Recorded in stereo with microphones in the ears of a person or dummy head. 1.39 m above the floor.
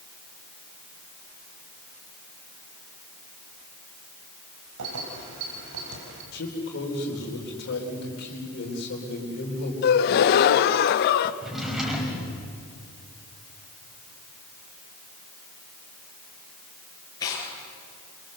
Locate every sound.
4.8 s keys jangling: 75° right (ahead or behind), 6.5 m
6.3 s a man speaking: 60° left (ahead or behind), 4.5 m
9.8 s a gasp: 55° left (ahead or behind), 1.1 m
11.4 s a drawer: centre (ahead or behind), 5.5 m
17.2 s tearing paper: 20° left (ahead or behind), 7.5 m